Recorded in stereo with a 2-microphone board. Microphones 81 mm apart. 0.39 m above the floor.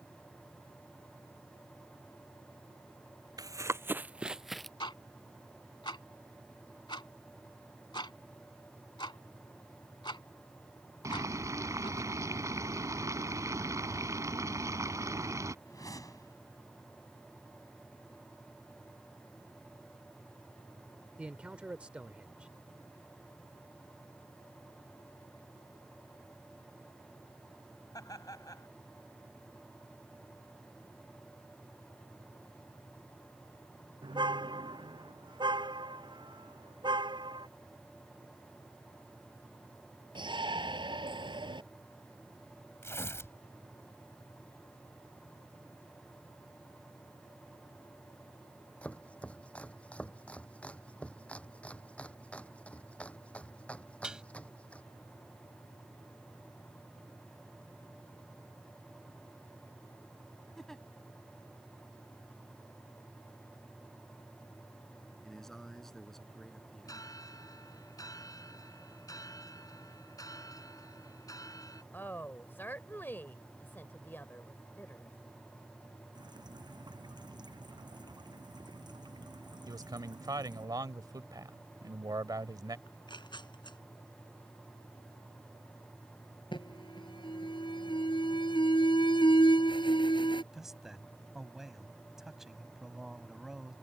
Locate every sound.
3.4 s running footsteps: 50° right (ahead or behind); by 4.7 s 5° left (ahead or behind)
4.8 s ticking: 80° left
11.0 s boiling: 40° right (ahead or behind)
15.7 s a whoosh: 50° left (ahead or behind)
21.2 s a man speaking: 15° right (ahead or behind)
27.9 s laughter: 50° left (ahead or behind)
34.0 s a car horn: 70° right (ahead or behind)
40.1 s a shout: 80° right
42.8 s tearing paper: 30° left (ahead or behind)
48.8 s chopping: 15° left (ahead or behind)
54.0 s dishes clattering: 10° right (ahead or behind)
60.6 s a giggle: 5° left (ahead or behind)
65.2 s a man speaking: 5° left (ahead or behind)
66.8 s a bell: 50° left (ahead or behind)
71.9 s a woman speaking: 25° left (ahead or behind)
76.2 s dripping: 60° right (ahead or behind)
79.7 s a man speaking: 55° right (ahead or behind)
82.9 s tearing paper: 70° left (ahead or behind)
86.5 s an alarm: 80° left
90.5 s a man speaking: 5° right (ahead or behind)